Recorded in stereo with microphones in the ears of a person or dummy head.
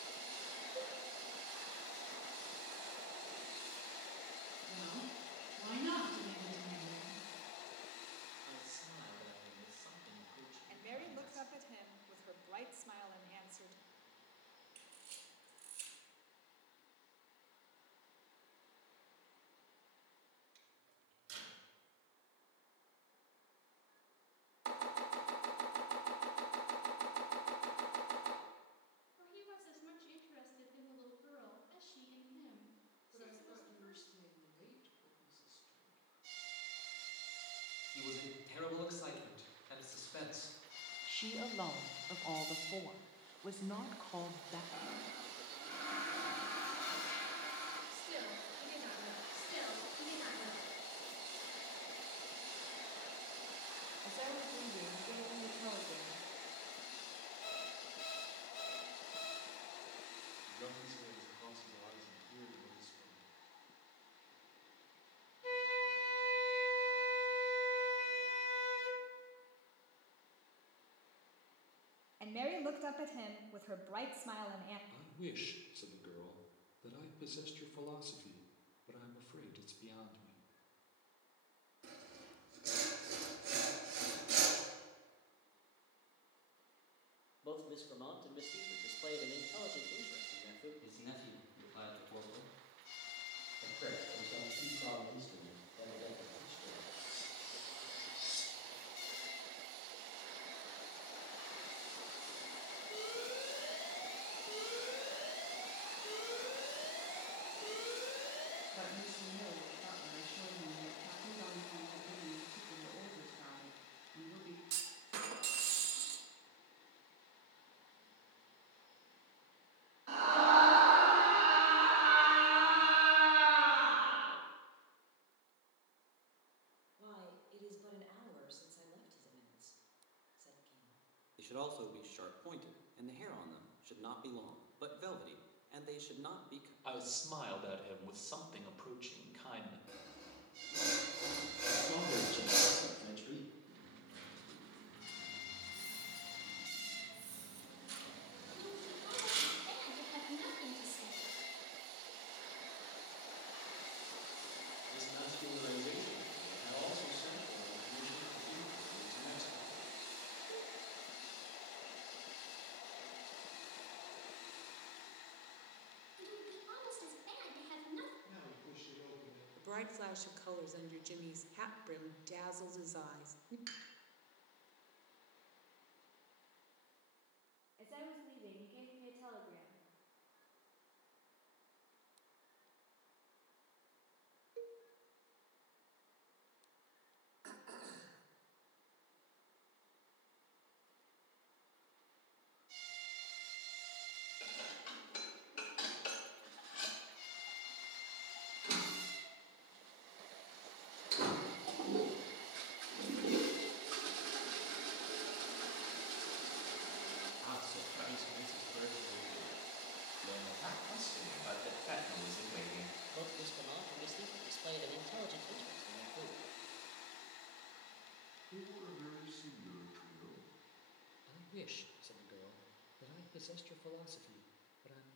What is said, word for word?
Well, why not to make it to Mary? I smiled at him with something good. And Mary looked up at him with her bright smile and answered, He was in terrible excitement and suspense. She alone, of all the four, was not called back. Still, he did not know. Still, he did not know. As I was reading, getting the telegram. The young sailors across his eyes and heard what he spoke. And Mary looked up at him with her bright smile and answered, I wish, said the girl, that I possessed your philosophy, but I am afraid it's beyond me. Both Miss Vermont and Miss Caesar displayed an intelligent interest in nephew. His nephew, replied the corporal. At first, there was only two problem instruments that identified the story. But Mister Hill was butler assured me that Captain Donaldson had given me particular orders about it, and will be... Why, it is but an hour since I left His Eminence, said the king. They should also be sharp-pointed, and the hair on them should not be long, but velvety. And they should not be... I smiled at him with something approaching kindness. This masculinization had also central in the commission of the next one. The bright flash of colors under Jimmy's hat brim dazzled his eyes. As I was leaving, he gave me a telegram. But the captain was in waiting. Both Miss Vermont and Miss Caesar displayed an intelligent interest in their food. They were a very singular trio. I wish, said the girl, that I possessed your philosophy, but I'm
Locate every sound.
0.8 s a cowbell: 15° right (ahead or behind), 2 m
4.7 s a woman speaking: 50° right (ahead or behind), 2 m
8.4 s a man speaking: 60° right (ahead or behind), 0.9 m
10.7 s a woman speaking: 50° right (ahead or behind), 0.6 m
14.8 s a camera shutter: 55° right (ahead or behind), 4 m
20.6 s a microwave: 75° right (ahead or behind), 2.5 m
24.6 s chopping: 60° right (ahead or behind), 2 m
29.2 s a woman speaking: 65° left (ahead or behind), 3 m
33.1 s a woman speaking: 60° left (ahead or behind), 4 m
37.9 s a man speaking: 75° left (ahead or behind), 1.6 m
41.1 s a woman speaking: 10° left (ahead or behind), 0.7 m
44.7 s a toilet flushing: 15° left (ahead or behind), 1.2 m
47.9 s a woman speaking: 40° right (ahead or behind), 1.4 m
49.3 s a woman speaking: 75° left (ahead or behind), 3 m
54.0 s a woman speaking: 20° right (ahead or behind), 1.2 m
57.4 s an alarm clock: 55° left (ahead or behind), 1.2 m
60.5 s a man speaking: 35° left (ahead or behind), 1.8 m
65.4 s a flute: 40° left (ahead or behind), 1.6 m
72.2 s a woman speaking: 10° right (ahead or behind), 0.6 m
74.9 s a man speaking: 55° left (ahead or behind), 1.2 m
81.8 s sawing: 70° right (ahead or behind), 3 m
87.4 s a man speaking: 20° left (ahead or behind), 0.9 m
90.8 s a man speaking: 55° left (ahead or behind), 2.5 m
93.6 s a man speaking: 45° left (ahead or behind), 2.5 m
96.9 s cutlery clinking: 70° left (ahead or behind), 1.6 m
102.9 s an alarm: 50° left (ahead or behind), 3 m
108.7 s a woman speaking: 15° left (ahead or behind), 1.6 m
114.7 s a clunk: 65° right (ahead or behind), 1.1 m
120.1 s a scream: 35° right (ahead or behind), 2 m
127.0 s a woman speaking: 25° right (ahead or behind), 2.0 m
131.4 s a man speaking: 50° right (ahead or behind), 0.7 m
136.8 s a man speaking: 5° left (ahead or behind), 1.4 m
139.9 s sawing: 10° left (ahead or behind), 3 m
141.9 s a man speaking: 35° left (ahead or behind), 3 m
143.7 s a dropped coin: 65° right (ahead or behind), 4 m
148.5 s a woman speaking: 20° right (ahead or behind), 2.5 m
154.9 s a man speaking: 70° left (ahead or behind), 2 m
160.5 s a cowbell: 65° left (ahead or behind), 3 m
166.2 s a woman speaking: 75° right (ahead or behind), 1.5 m
168.2 s a man speaking: 85° left, 3.5 m
169.6 s a woman speaking: 55° right (ahead or behind), 0.6 m
173.7 s dishes clattering: 50° right (ahead or behind), 1.5 m
177.8 s a woman speaking: 15° right (ahead or behind), 1.2 m
184.6 s a cowbell: 75° right (ahead or behind), 0.7 m
187.4 s throat clearing: 65° right (ahead or behind), 0.7 m
194.4 s dishes clattering: 45° left (ahead or behind), 1.6 m
198.6 s a door slam: 40° right (ahead or behind), 1.6 m
201.7 s a toilet flushing: 70° right (ahead or behind), 0.7 m
207.4 s a man speaking: 80° right, 2 m
210.6 s a man speaking: 10° left (ahead or behind), 2 m
213.1 s a man speaking: 30° right (ahead or behind), 0.9 m
218.5 s a man speaking: 5° left (ahead or behind), 2.5 m
221.3 s a man speaking: 55° left (ahead or behind), 0.8 m